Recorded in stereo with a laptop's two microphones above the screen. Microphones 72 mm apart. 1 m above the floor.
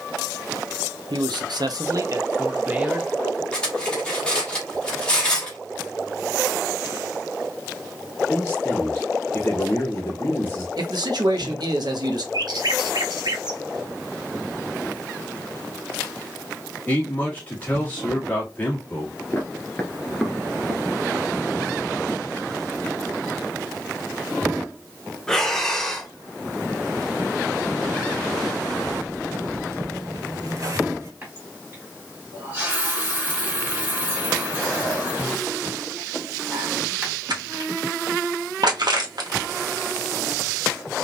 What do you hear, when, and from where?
1.1 s a man speaking: 80° right, 0.8 m; by 3.4 s 5° right (ahead or behind), 1.2 m
3.5 s cutlery clinking: 10° left (ahead or behind), 1.3 m
8.3 s a man speaking: 25° left (ahead or behind), 1.3 m
10.8 s a man speaking: 65° right (ahead or behind), 1.2 m
12.3 s a bird: 65° right (ahead or behind), 0.9 m
16.9 s a man speaking: 20° left (ahead or behind), 1.4 m
19.3 s footsteps: 35° left (ahead or behind), 1.1 m; by 21.7 s 45° right (ahead or behind), 1.6 m
25.3 s breathing: 5° left (ahead or behind), 0.6 m
28.7 s footsteps: 20° right (ahead or behind), 2 m; by 31.1 s 40° right (ahead or behind), 1.5 m
31.2 s a running tap: 30° right (ahead or behind), 1.6 m
37.3 s crushing: 65° right (ahead or behind), 1.0 m